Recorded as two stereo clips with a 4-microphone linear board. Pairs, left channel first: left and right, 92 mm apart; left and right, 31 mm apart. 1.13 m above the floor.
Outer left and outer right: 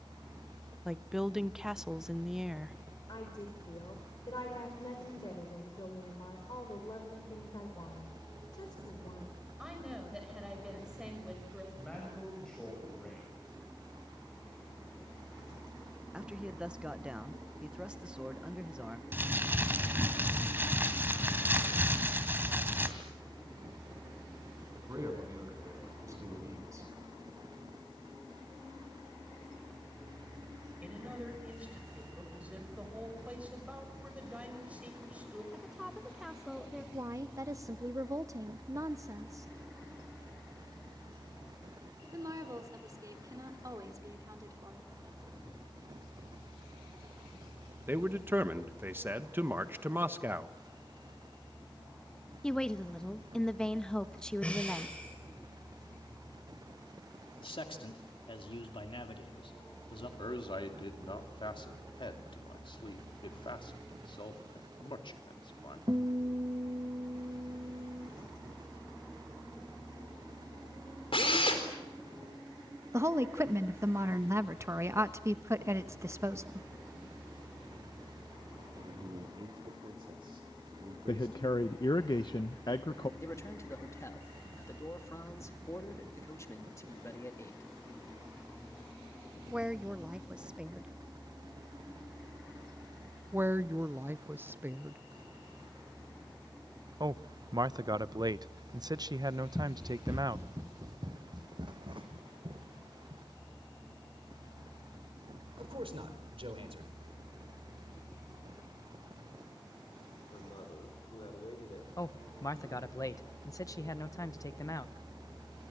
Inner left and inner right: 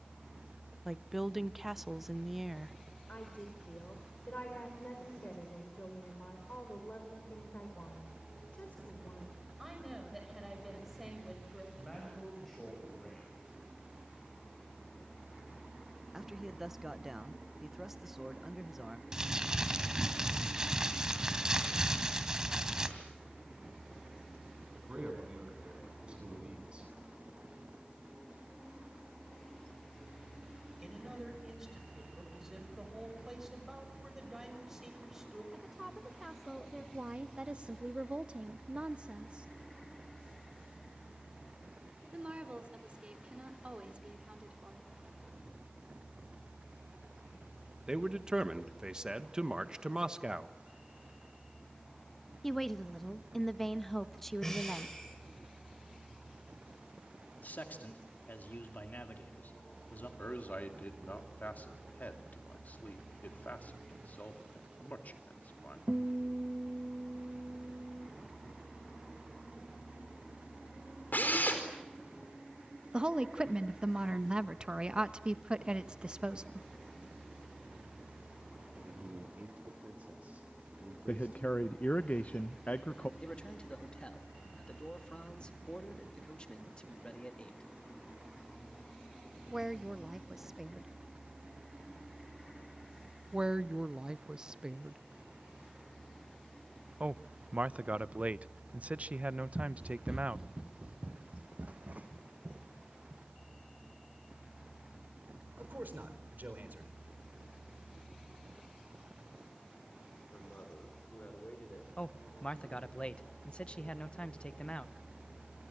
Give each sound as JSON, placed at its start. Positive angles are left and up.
{"t": 0.8, "sound": "a woman speaking", "side_deg": -5, "distance_m": 0.7}
{"t": 3.1, "sound": "a woman speaking", "side_deg": 50, "distance_m": 3.5}
{"t": 9.6, "sound": "a woman speaking", "side_deg": -5, "distance_m": 5.5}
{"t": 11.7, "sound": "a man speaking", "side_deg": 10, "distance_m": 7.0}
{"t": 16.1, "sound": "a man speaking", "side_deg": -10, "distance_m": 0.8}
{"t": 19.1, "sound": "crumpling", "side_deg": -25, "distance_m": 2.5}
{"t": 24.9, "sound": "a man speaking", "side_deg": -35, "distance_m": 9.0}
{"t": 30.8, "sound": "a man speaking", "side_deg": -15, "distance_m": 6.5}
{"t": 35.5, "sound": "a woman speaking", "side_deg": -5, "distance_m": 1.1}
{"t": 36.9, "sound": "a woman speaking", "side_deg": -35, "distance_m": 0.6}
{"t": 42.1, "sound": "a woman speaking", "side_deg": -40, "distance_m": 2.5}
{"t": 47.9, "sound": "a man speaking", "side_deg": -25, "distance_m": 1.3}
{"t": 52.4, "sound": "a woman speaking", "side_deg": 10, "distance_m": 0.9}
{"t": 54.4, "sound": "breathing", "side_deg": 15, "distance_m": 6.0}
{"t": 57.4, "sound": "a man speaking", "side_deg": 70, "distance_m": 2.0}
{"t": 60.2, "sound": "a man speaking", "side_deg": 65, "distance_m": 3.0}
{"t": 65.9, "sound": "a guitar", "side_deg": -45, "distance_m": 1.4}
{"t": 71.1, "sound": "a drill", "side_deg": 80, "distance_m": 4.5}
{"t": 72.9, "sound": "a woman speaking", "side_deg": -30, "distance_m": 0.9}
{"t": 78.8, "sound": "a man speaking", "side_deg": -60, "distance_m": 1.9}
{"t": 81.1, "sound": "a man speaking", "side_deg": 50, "distance_m": 0.7}
{"t": 83.2, "sound": "a man speaking", "side_deg": 35, "distance_m": 2.5}
{"t": 89.5, "sound": "a woman speaking", "side_deg": -10, "distance_m": 0.5}
{"t": 93.3, "sound": "a woman speaking", "side_deg": -25, "distance_m": 0.6}
{"t": 97.0, "sound": "a man speaking", "side_deg": -45, "distance_m": 0.5}
{"t": 99.5, "sound": "running footsteps", "side_deg": 15, "distance_m": 1.2}
{"t": 105.6, "sound": "a man speaking", "side_deg": -75, "distance_m": 4.0}
{"t": 110.3, "sound": "a man speaking", "side_deg": 70, "distance_m": 4.5}
{"t": 112.0, "sound": "a man speaking", "side_deg": 40, "distance_m": 1.1}